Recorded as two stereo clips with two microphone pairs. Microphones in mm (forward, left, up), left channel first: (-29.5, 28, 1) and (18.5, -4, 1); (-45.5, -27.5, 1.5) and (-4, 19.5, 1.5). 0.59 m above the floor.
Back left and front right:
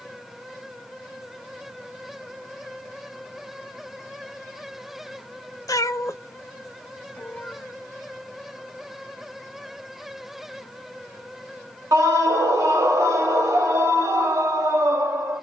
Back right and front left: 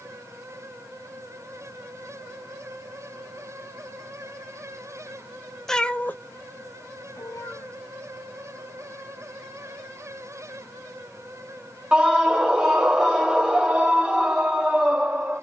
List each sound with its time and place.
5.7 s a cat meowing: 145° left, 0.6 m; by 7.7 s 150° right, 1.3 m
11.9 s a scream: 30° right, 2.5 m